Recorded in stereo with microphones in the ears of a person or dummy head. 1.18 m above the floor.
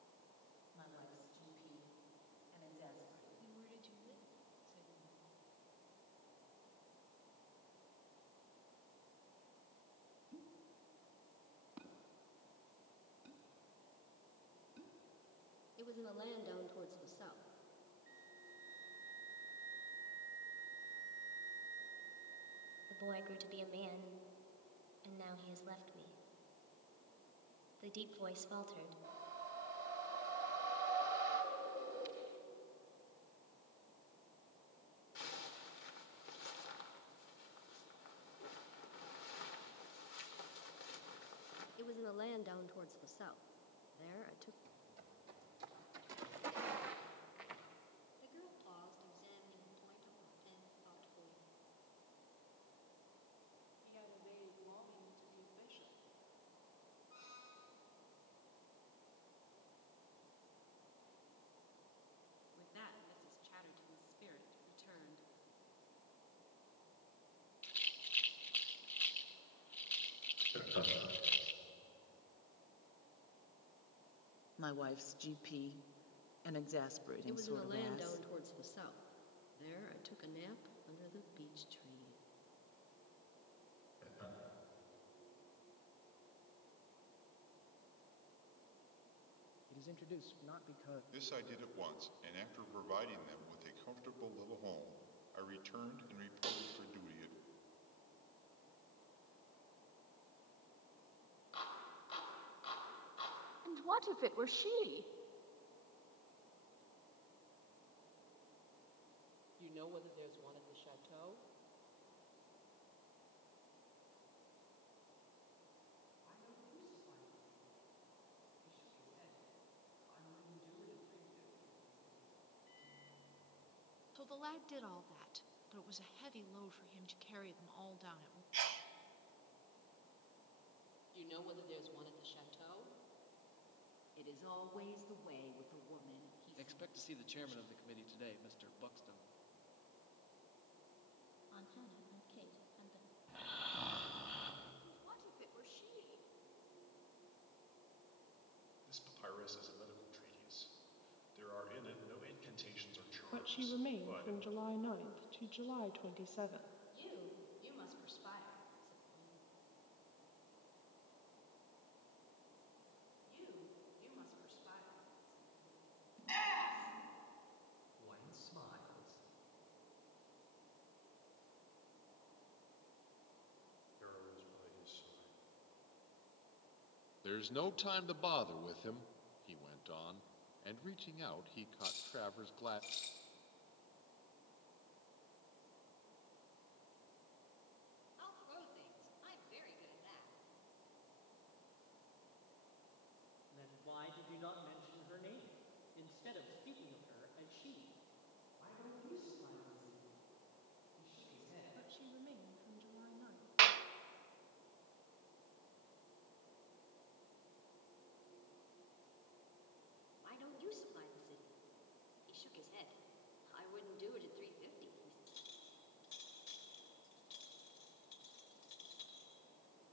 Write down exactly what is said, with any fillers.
my life's G P, and a desk. And where did you live? Said Mom. It was in the land down towards the south. The boy grew to be a man, and now he has left me. The deep voice faltered. It was in the land down towards the south. There I took... The girl paused, examining the point of her pen thoughtfully. He had a vague longing to be a bishop. With that, Missus Chatterton's spirit returned. My wife's G P, an exasperating sort of ass. It was in the land down towards the south. There I took a nap under the beech tree. It is introduced not because... This I did at once, and after providing them with a comfortable little home, I returned and reported for duty at... And what if it were she? You know whether there's one at the chateau? I know who this is like. He shook his head. I wouldn't do it if they do. So the lad did all that, but it was a heavy load for him to carry them all down at once. You know whether there's one at the chateau? It is always the way with a woman. Expect to see the chairman of the committee today, Mister Buxton. Aunt Hannah and Kate and Ben. What if it were she? This papyrus is a medical treatise. There are in it no incantations or charms. But she remained but... from July ninth to July twenty-seventh. You, you must perspire. One smiles. Arrow is by his side. There's no time to bother with him, he went on, and reaching out, he caught Travers' glass. I'll throw things. I'm very good at that. Then why did you not mention her name, instead of speaking of her as she? Why don't you smile as he? He shook his head. But she remained from July ninth. Why don't you supply the city? He shook his head. I wouldn't do it at three fifty, he said.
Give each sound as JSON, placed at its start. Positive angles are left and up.
{"t": 0.7, "sound": "a woman speaking", "side_deg": 60, "distance_m": 5.5}
{"t": 3.4, "sound": "a woman speaking", "side_deg": -10, "distance_m": 3.5}
{"t": 10.3, "sound": "a pop", "side_deg": -10, "distance_m": 4.0}
{"t": 15.8, "sound": "a woman speaking", "side_deg": 20, "distance_m": 2.5}
{"t": 18.1, "sound": "a flute", "side_deg": -10, "distance_m": 1.2}
{"t": 22.9, "sound": "a woman speaking", "side_deg": -45, "distance_m": 2.0}
{"t": 29.0, "sound": "a whoosh", "side_deg": -20, "distance_m": 3.5}
{"t": 35.1, "sound": "a zipper", "side_deg": 65, "distance_m": 2.0}
{"t": 41.8, "sound": "a woman speaking", "side_deg": 70, "distance_m": 0.8}
{"t": 44.6, "sound": "footsteps", "side_deg": -40, "distance_m": 2.5}
{"t": 48.2, "sound": "a woman speaking", "side_deg": 35, "distance_m": 4.5}
{"t": 53.8, "sound": "a woman speaking", "side_deg": 70, "distance_m": 3.5}
{"t": 57.1, "sound": "a squeak", "side_deg": 80, "distance_m": 6.0}
{"t": 62.6, "sound": "a woman speaking", "side_deg": 70, "distance_m": 2.5}
{"t": 67.6, "sound": "a rattle", "side_deg": 15, "distance_m": 0.8}
{"t": 70.5, "sound": "laughter", "side_deg": 70, "distance_m": 3.0}
{"t": 74.6, "sound": "a woman speaking", "side_deg": 70, "distance_m": 0.9}
{"t": 77.3, "sound": "a woman speaking", "side_deg": 55, "distance_m": 1.6}
{"t": 84.0, "sound": "laughter", "side_deg": 20, "distance_m": 5.5}
{"t": 89.7, "sound": "a man speaking", "side_deg": 75, "distance_m": 0.6}
{"t": 91.1, "sound": "a man speaking", "side_deg": -55, "distance_m": 1.7}
{"t": 96.4, "sound": "a snare drum", "side_deg": -35, "distance_m": 1.9}
{"t": 101.5, "sound": "a clap", "side_deg": 30, "distance_m": 5.0}
{"t": 103.7, "sound": "a woman speaking", "side_deg": -15, "distance_m": 0.7}
{"t": 109.6, "sound": "a woman speaking", "side_deg": -20, "distance_m": 1.2}
{"t": 116.2, "sound": "a woman speaking", "side_deg": 30, "distance_m": 7.5}
{"t": 122.7, "sound": "a microwave", "side_deg": 50, "distance_m": 7.5}
{"t": 124.2, "sound": "a woman speaking", "side_deg": 0, "distance_m": 0.9}
{"t": 128.5, "sound": "a sneeze", "side_deg": -75, "distance_m": 0.9}
{"t": 131.1, "sound": "a woman speaking", "side_deg": 35, "distance_m": 3.0}
{"t": 134.2, "sound": "a woman speaking", "side_deg": 70, "distance_m": 1.8}
{"t": 136.6, "sound": "a man speaking", "side_deg": 40, "distance_m": 1.5}
{"t": 141.5, "sound": "a woman speaking", "side_deg": 35, "distance_m": 2.0}
{"t": 143.3, "sound": "snoring", "side_deg": 5, "distance_m": 2.5}
{"t": 144.8, "sound": "a woman speaking", "side_deg": 85, "distance_m": 2.5}
{"t": 148.9, "sound": "a man speaking", "side_deg": 0, "distance_m": 5.5}
{"t": 153.3, "sound": "a woman speaking", "side_deg": 35, "distance_m": 1.7}
{"t": 156.9, "sound": "a woman speaking", "side_deg": 25, "distance_m": 6.5}
{"t": 163.3, "sound": "a woman speaking", "side_deg": 80, "distance_m": 6.5}
{"t": 166.2, "sound": "a shout", "side_deg": 10, "distance_m": 8.5}
{"t": 168.0, "sound": "a man speaking", "side_deg": 85, "distance_m": 5.5}
{"t": 174.0, "sound": "a man speaking", "side_deg": 65, "distance_m": 3.5}
{"t": 177.2, "sound": "a man speaking", "side_deg": 30, "distance_m": 0.9}
{"t": 181.8, "sound": "keys jangling", "side_deg": 50, "distance_m": 2.5}
{"t": 188.2, "sound": "a woman speaking", "side_deg": 45, "distance_m": 4.0}
{"t": 193.5, "sound": "a woman speaking", "side_deg": 60, "distance_m": 2.5}
{"t": 198.6, "sound": "a woman speaking", "side_deg": 50, "distance_m": 7.5}
{"t": 201.8, "sound": "a woman speaking", "side_deg": -55, "distance_m": 1.6}
{"t": 203.6, "sound": "a clap", "side_deg": -65, "distance_m": 0.7}
{"t": 210.2, "sound": "a woman speaking", "side_deg": 45, "distance_m": 4.0}
{"t": 215.3, "sound": "a clink", "side_deg": 75, "distance_m": 3.5}